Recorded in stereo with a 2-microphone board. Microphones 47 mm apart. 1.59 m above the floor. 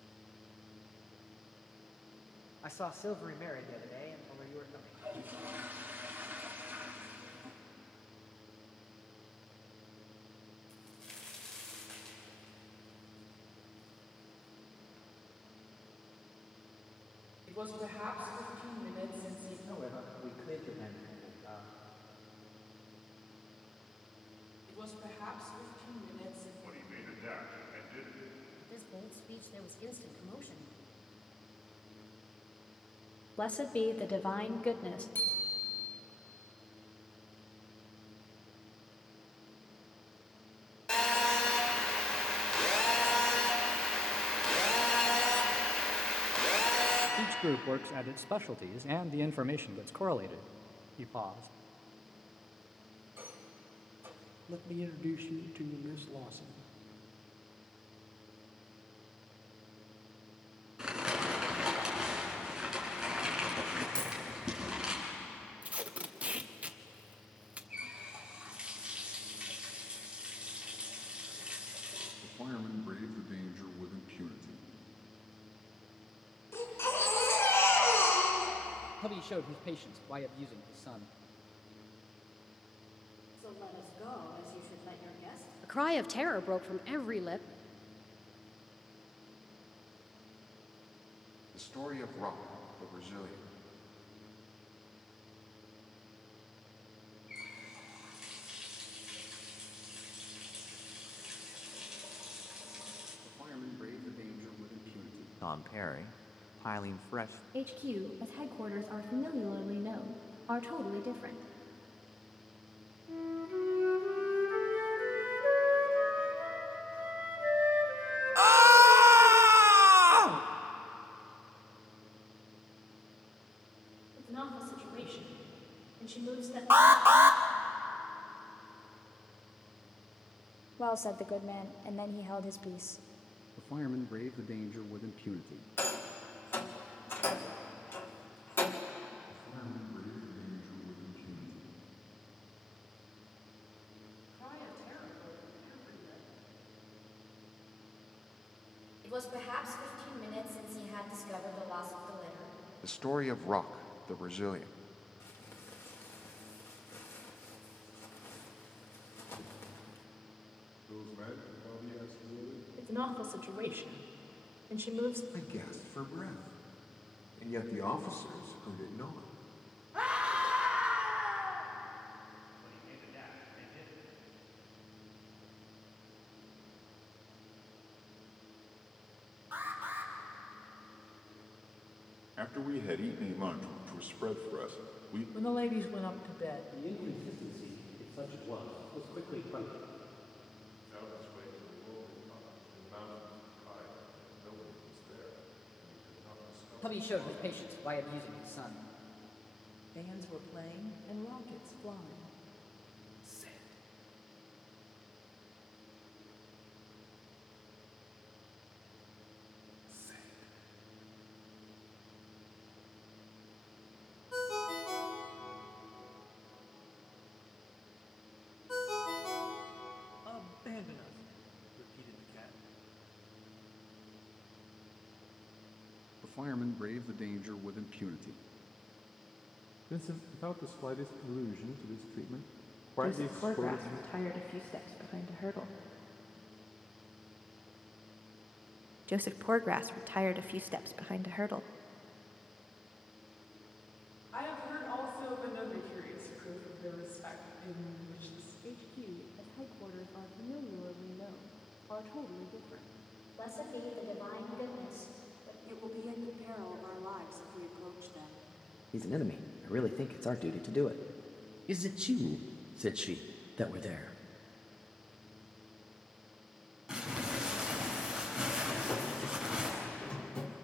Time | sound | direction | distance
2.6 | a man speaking | 70° left (ahead or behind) | 1.2 m
4.9 | a toilet flushing | 50° right (ahead or behind) | 2.5 m
10.7 | a crack | 15° left (ahead or behind) | 6 m
17.5 | a woman speaking | 40° right (ahead or behind) | 6 m
19.7 | a man speaking | 30° left (ahead or behind) | 3 m
24.7 | a woman speaking | 15° left (ahead or behind) | 6 m
26.6 | a man speaking | 20° right (ahead or behind) | 7.5 m
28.6 | a woman speaking | 45° left (ahead or behind) | 1.8 m
33.4 | a woman speaking | 30° left (ahead or behind) | 1.4 m
35.1 | a bicycle bell | 50° left (ahead or behind) | 7 m
40.9 | a phone buzzing | 20° left (ahead or behind) | 4.5 m
47.2 | a man speaking | 60° right (ahead or behind) | 0.6 m
53.2 | a rattle | 55° right (ahead or behind) | 4 m
54.5 | a man speaking | 55° right (ahead or behind) | 1.4 m
60.8 | crumpling | 15° right (ahead or behind) | 5 m
64.0 | a dropped coin | 20° left (ahead or behind) | 2.5 m
65.6 | tape being pulled | 30° right (ahead or behind) | 0.9 m
67.7 | a running tap | 25° right (ahead or behind) | 3 m
72.2 | a man speaking | 15° right (ahead or behind) | 2 m
76.5 | a baby crying | 70° left (ahead or behind) | 5 m
79.0 | a man speaking | 5° left (ahead or behind) | 0.6 m
83.4 | a woman speaking | 85° left | 5 m
85.6 | a woman speaking | 5° left (ahead or behind) | 0.6 m
91.5 | a man speaking | 10° left (ahead or behind) | 3 m
97.3 | a running tap | 15° right (ahead or behind) | 4.5 m
103.2 | a man speaking | 55° right (ahead or behind) | 3.5 m
105.4 | a man speaking | 85° left | 0.5 m
107.5 | a woman speaking | 75° right (ahead or behind) | 1.5 m
113.1 | a flute | 45° right (ahead or behind) | 4.5 m
118.3 | a scream | 75° right (ahead or behind) | 0.7 m
124.2 | a woman speaking | 5° left (ahead or behind) | 8 m
126.7 | an alarm | 55° right (ahead or behind) | 1.1 m
130.8 | a woman speaking | 70° left (ahead or behind) | 0.8 m
133.6 | a man speaking | 35° left (ahead or behind) | 0.6 m
135.8 | a rattle | 55° left (ahead or behind) | 1.7 m
139.3 | a man speaking | 75° left (ahead or behind) | 5.5 m
144.3 | a woman speaking | 80° left | 8.5 m
149.0 | a woman speaking | centre (ahead or behind) | 6 m
152.8 | a man speaking | 15° left (ahead or behind) | 0.8 m
155.2 | crumpling | 70° left (ahead or behind) | 2.5 m
160.9 | a man speaking | 40° left (ahead or behind) | 3 m
162.8 | a woman speaking | 70° right (ahead or behind) | 2 m
165.3 | a man speaking | 80° left | 2.5 m
169.9 | a scream | 25° right (ahead or behind) | 4.5 m
172.6 | a man speaking | 40° left (ahead or behind) | 6.5 m
179.5 | an alarm | 50° right (ahead or behind) | 4 m
182.4 | a man speaking | 40° right (ahead or behind) | 2 m
185.3 | a woman speaking | 50° left (ahead or behind) | 1.9 m
186.7 | a man speaking | 60° left (ahead or behind) | 3.5 m
190.8 | a man speaking | centre (ahead or behind) | 10 m
196.8 | a man speaking | 55° left (ahead or behind) | 2 m
199.9 | a woman speaking | 70° left (ahead or behind) | 2 m
203.2 | whispering | 10° right (ahead or behind) | 1.2 m
209.9 | whispering | 75° right (ahead or behind) | 4 m
214.3 | a ringtone | 10° right (ahead or behind) | 3.5 m
220.2 | a man speaking | 55° left (ahead or behind) | 1.7 m
226.2 | a man speaking | 25° right (ahead or behind) | 0.7 m
229.9 | a man speaking | 50° left (ahead or behind) | 1.0 m
233.0 | a woman speaking | 45° left (ahead or behind) | 1.5 m
239.1 | a woman speaking | 45° right (ahead or behind) | 0.8 m
244.3 | a woman speaking | 55° left (ahead or behind) | 7.5 m
248.6 | a woman speaking | 50° left (ahead or behind) | 1.2 m
253.4 | a woman speaking | 85° left | 7.5 m
255.7 | a woman speaking | 75° right (ahead or behind) | 4.5 m
258.9 | a man speaking | 45° left (ahead or behind) | 0.8 m
261.7 | a man speaking | 20° right (ahead or behind) | 0.8 m
266.9 | crumpling | 15° right (ahead or behind) | 6.5 m
268.7 | a drawer | 25° left (ahead or behind) | 2.5 m